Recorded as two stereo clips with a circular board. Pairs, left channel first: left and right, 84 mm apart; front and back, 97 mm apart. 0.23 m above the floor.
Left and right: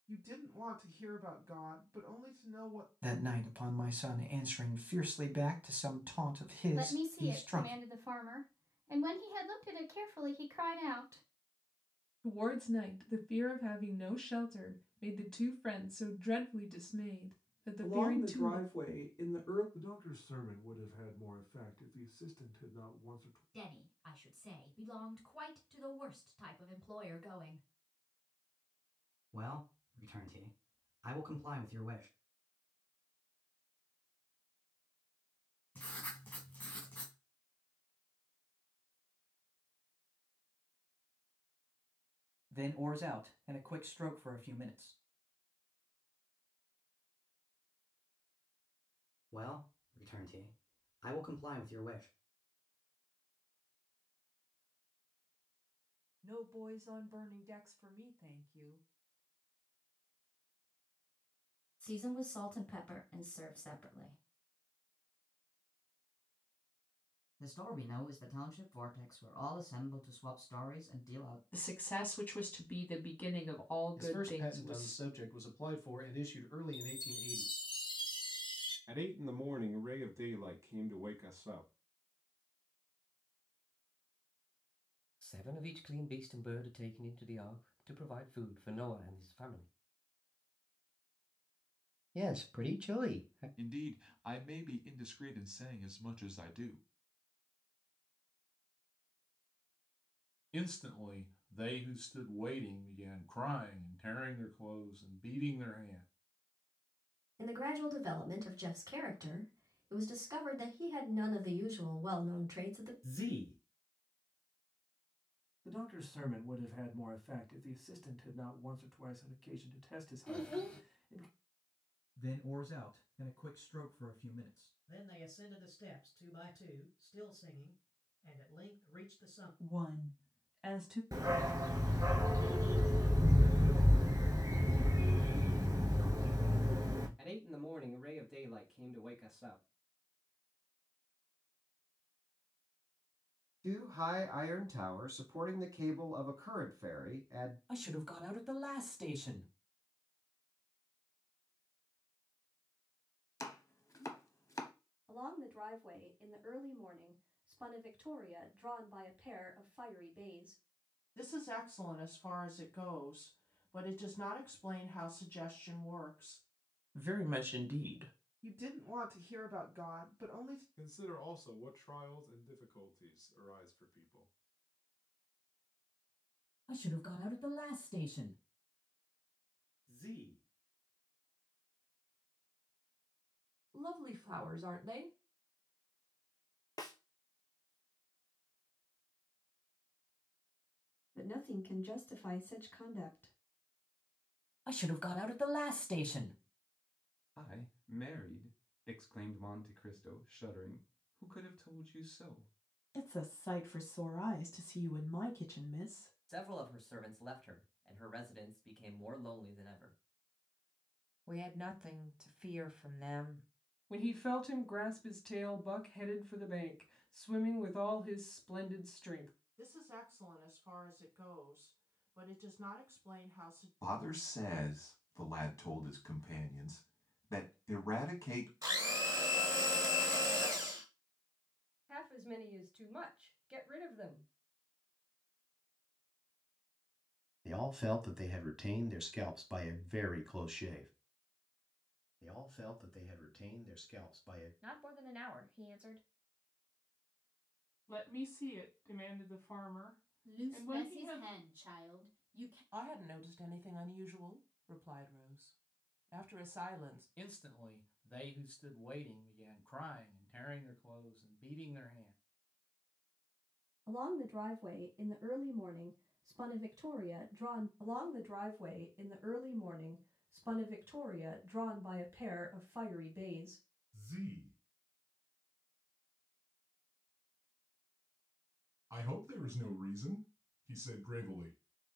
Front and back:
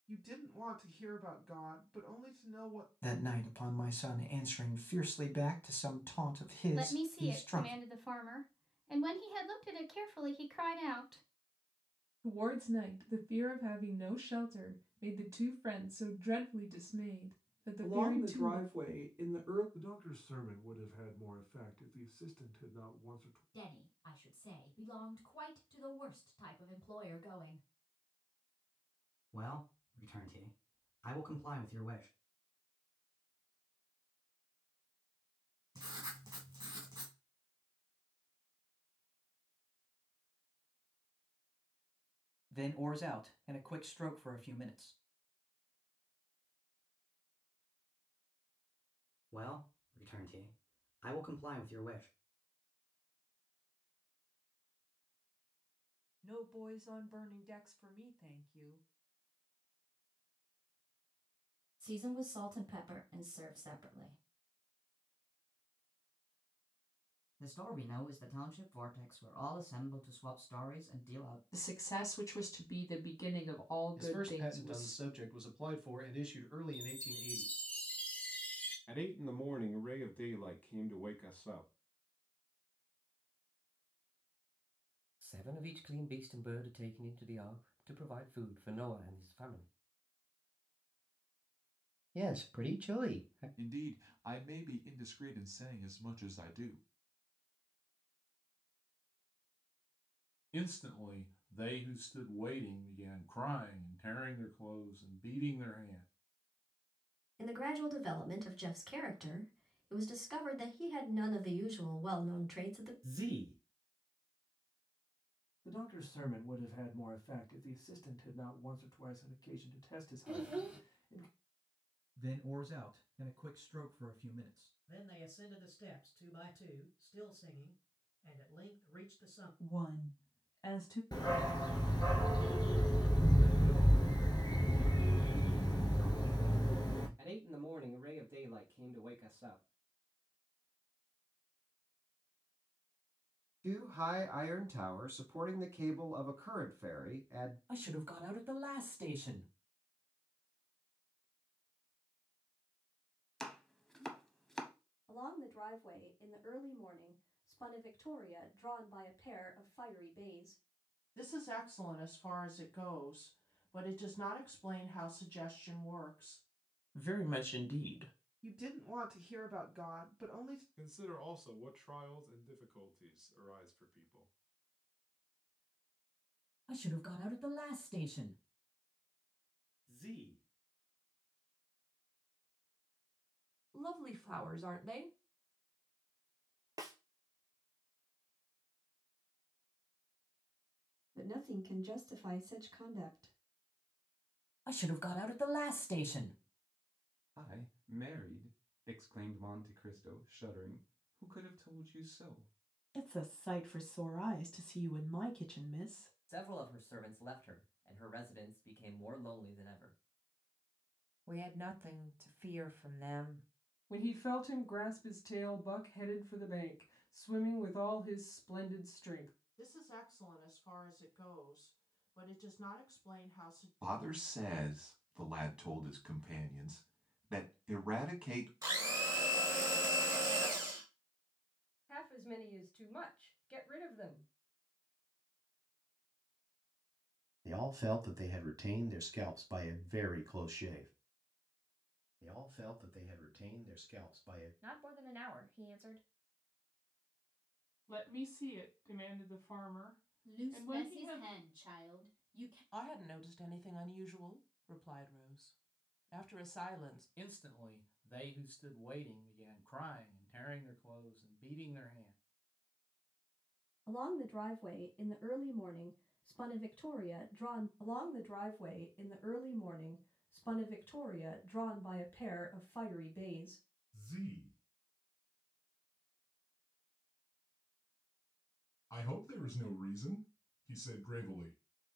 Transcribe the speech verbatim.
You didn't want to hear about God, but only to know what... That night, upon my son answering fiercely back to some taunt of his... Let me see it, struck... commanded the farmer. And when he had looked at it carefully, he cried out. Towards night, the fear of having no shelter made the two friends so dreadfully dismayed that the Along the two... driveway in the early... The doctor's sermon would have had more effect if the assistant had not once or twice... Denny, I should say, belonged quite to the worst type of employer going. Well, returned he, I will comply with your wish. Then oars out, and a quick stroke for a few minutes. Well, returned he, I will comply with your wish. No boys on burning decks for me, thank you. Season with salt and pepper and serve separately. The store we know is the Township Vortex, where all assemble to swap stories and deal out. The success which was to be the beginning of all His good first things patent was... on the subject was applied for and issued early in eighteen eighty. At eight in the morning, a ray of daylight came to wake us up. Seven of each clean beast and bird are taken into the ark to provide food for Noah and his family. Yes, pretty chilly. Indeed, I may be indiscreet in saying as much as I do. Instantly, they who stood waiting began crying and tearing their clothes and beating their hands. In the gradual development of Jeff's character, it was discovered that he had none of the usual well-known traits of the Z. The doctor's sermon would have had more effect if the assistant had not once or twice had occasion to test his height. Then oars out, and a quick stroke for a few minutes. Then they ascended the steps two by two, still singing, and at length reached the summit. One. As to... At eight in the morning, a ray of daylight came to wake us up. Two high iron towers supporting the cable of a current ferry and... I should have gone out at the last station. Along the driveway in the early morning spun a Victoria drawn by a pair of fiery bays. This is excellent as far as it goes, but it does not explain how suggestion works. Very much indeed. You didn't want to hear about God, but only to consider also what trials and difficulties arise for people. I should have gone out at the last station. Z. Lovely flowers, aren't they? But nothing can justify such conduct. I should have got out at the last station. I, married, exclaimed Monte Cristo, shuddering. Who could have told you so? It's a sight for sore eyes to see you in my kitchen, miss. Several of her servants left her, and her residence became more lonely than ever. We had nothing to fear from them. When he felt him grasp his tail, Buck headed for the bank, swimming with all his splendid strength. This is excellent as far as it goes, but it does not explain how... Father says, the lad told his companions, that eradicate... Half as many is too much. Get rid of them. They all felt that they had retained their scalps by a very close shave. They all felt that they had retained their scalps by a... Not more than an hour, he answered. Let me see it, demanded the farmer. Loose Bessie's had... hand, child. You can... I hadn't noticed anything unusual, replied Rose. After a silence, instantly, they who stood waiting began crying and tearing their clothes and beating their hands. Along the driveway in the early morning spun a Victoria drawn... Along the driveway in the early morning spun a Victoria drawn by a pair of fiery bays. Z. I hope there is no reason, he said gravely.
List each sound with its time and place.
0.1 s a woman speaking: 95° right, 1.2 m
3.0 s a man speaking: 40° right, 1.2 m
6.7 s a woman speaking: 95° right, 1.2 m
12.2 s a woman speaking: 170° left, 1.1 m
17.8 s a woman speaking: 115° left, 2 m
19.7 s a man speaking: 80° left, 1.9 m
23.5 s a woman speaking: straight ahead, 1.8 m
29.3 s a man speaking: 55° right, 2.5 m
35.8 s writing: 155° left, 1.9 m
42.5 s a man speaking: 90° right, 1.3 m
49.3 s a man speaking: 65° left, 2 m
56.2 s a woman speaking: 100° right, 1.5 m
61.8 s a woman speaking: 150° left, 1.8 m
67.4 s a man speaking: 60° left, 2.5 m
71.5 s a woman speaking: 30° left, 1.4 m
74.0 s a man speaking: 105° left, 1.3 m
76.7 s a chime: 75° left, 0.8 m
78.9 s a man speaking: 65° right, 1.5 m
85.2 s a man speaking: 150° left, 0.9 m
92.2 s a man speaking: 135° right, 0.9 m
93.6 s a man speaking: 160° right, 1.1 m
100.5 s a man speaking: 20° left, 1.0 m
107.4 s a woman speaking: 90° right, 2 m
113.0 s a man speaking: 135° left, 2 m
115.7 s a man speaking: straight ahead, 1.4 m
120.3 s a child speaking: 130° left, 0.8 m
122.2 s a man speaking: 130° left, 2.5 m
124.9 s a man speaking: 60° left, 2.5 m
129.6 s a woman speaking: 10° right, 1.2 m
131.1 s a dog barking: 45° right, 1.0 m
137.2 s a man speaking: 170° right, 1.1 m
143.6 s a man speaking: 120° right, 2 m
147.7 s a man speaking: 165° right, 1.5 m
153.4 s chopping: 80° left, 0.7 m
155.1 s a woman speaking: 25° right, 1.8 m
161.2 s a woman speaking: 50° left, 1.9 m
166.9 s a woman speaking: 50° right, 1.2 m
168.4 s a woman speaking: 105° right, 1.1 m
170.8 s a man speaking: 95° left, 1.4 m
176.7 s a man speaking: 90° left, 2 m
179.9 s a man speaking: 90° left, 2 m
183.7 s a woman speaking: 85° right, 1.9 m
186.8 s a snare drum: 130° left, 0.9 m
191.2 s a woman speaking: 150° left, 1.5 m
194.7 s a man speaking: 30° left, 1.1 m
197.4 s a man speaking: 160° left, 1.2 m
202.9 s a woman speaking: 75° left, 1.7 m
206.3 s a man speaking: 10° left, 1.4 m
211.3 s a woman speaking: 155° right, 1.0 m
213.9 s a woman speaking: 15° left, 1.3 m
219.6 s a woman speaking: 40° right, 2 m
223.8 s a man speaking: 105° left, 1.7 m
228.6 s a blender: 125° right, 1.6 m
231.9 s a woman speaking: 45° right, 1.3 m
237.4 s a man speaking: 170° right, 1.3 m
242.2 s a man speaking: 155° left, 1.4 m
244.6 s a woman speaking: 145° right, 1.0 m
247.9 s a woman speaking: 45° left, 1.7 m
250.2 s a woman speaking: 130° right, 1.4 m
252.7 s a woman speaking: 80° right, 1.0 m
257.2 s a man speaking: 45° left, 1.0 m
263.9 s a woman speaking: 70° right, 1.4 m
267.8 s a woman speaking: 50° right, 1.7 m
273.9 s a man speaking: 45° right, 2.5 m
278.9 s a man speaking: 50° right, 2.5 m